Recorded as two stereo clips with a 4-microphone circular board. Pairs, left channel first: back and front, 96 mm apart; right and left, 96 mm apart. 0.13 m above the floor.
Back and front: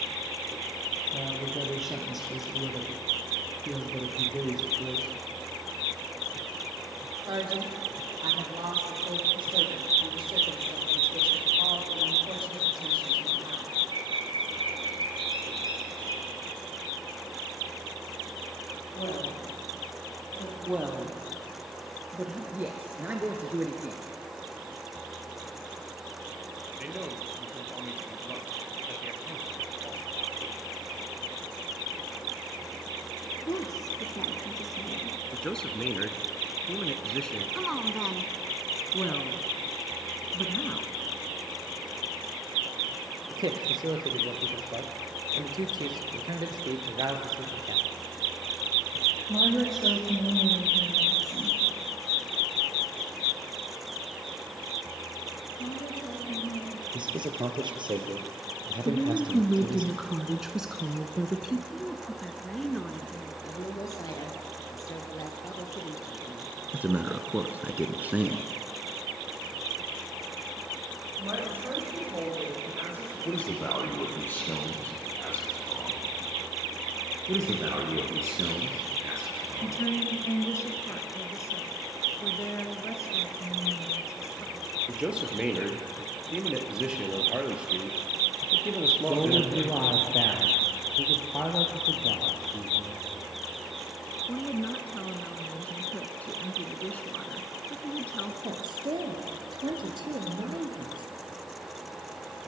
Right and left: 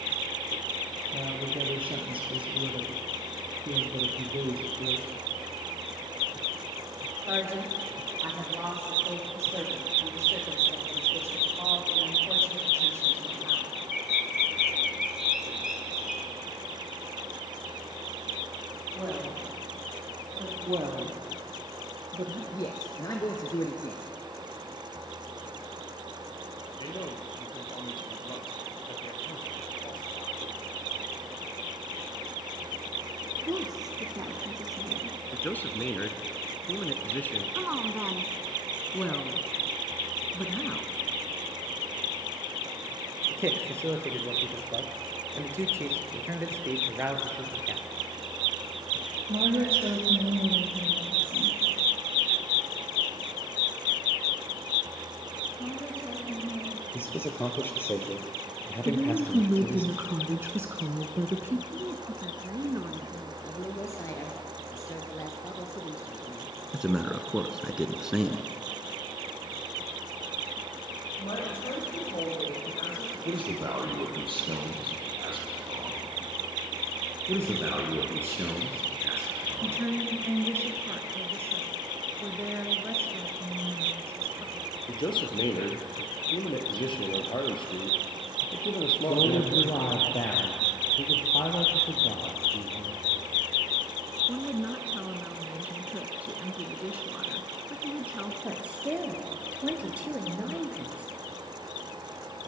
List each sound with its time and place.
1.1 s a man speaking: 85° left, 3 m
7.3 s a woman speaking: 30° left, 7 m
13.9 s a bird: 10° left, 3 m
18.9 s a woman speaking: 175° left, 9.5 m
20.6 s a woman speaking: 75° left, 4.5 m
22.5 s a man speaking: 65° right, 1.7 m
26.8 s a man speaking: 70° right, 2.5 m
33.5 s a woman speaking: 135° left, 2.5 m
35.3 s a man speaking: 110° right, 1.1 m
37.5 s a woman speaking: 85° left, 1.1 m
38.9 s a woman speaking: 140° right, 1.6 m
43.3 s a man speaking: 35° left, 2.5 m
49.3 s a woman speaking: 95° left, 4 m
55.6 s a woman speaking: 160° right, 5 m
56.9 s a man speaking: 25° right, 2.5 m
58.9 s a woman speaking: 80° left, 1.2 m
61.7 s a woman speaking: 95° left, 1.6 m
63.4 s a woman speaking: 140° right, 2.5 m
66.7 s a man speaking: 25° left, 1.2 m
71.2 s a woman speaking: 65° right, 8.5 m
73.2 s a man speaking: 115° left, 5 m
77.3 s a man speaking: 40° left, 2.5 m
79.6 s a woman speaking: 140° left, 2 m
84.9 s a man speaking: 75° right, 3 m
89.0 s a man speaking: 100° right, 2.5 m
94.3 s a woman speaking: 135° left, 1.1 m
98.4 s a woman speaking: 20° left, 3 m